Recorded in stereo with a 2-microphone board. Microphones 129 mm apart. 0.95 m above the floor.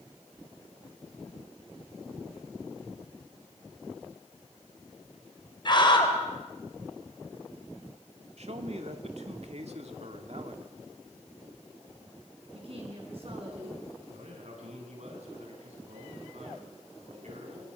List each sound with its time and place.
5.7 s a scream: 40° left (ahead or behind), 5 m
8.4 s a man speaking: 60° right (ahead or behind), 2 m
12.5 s a woman speaking: 50° right (ahead or behind), 7.5 m
14.0 s a man speaking: 65° right (ahead or behind), 7 m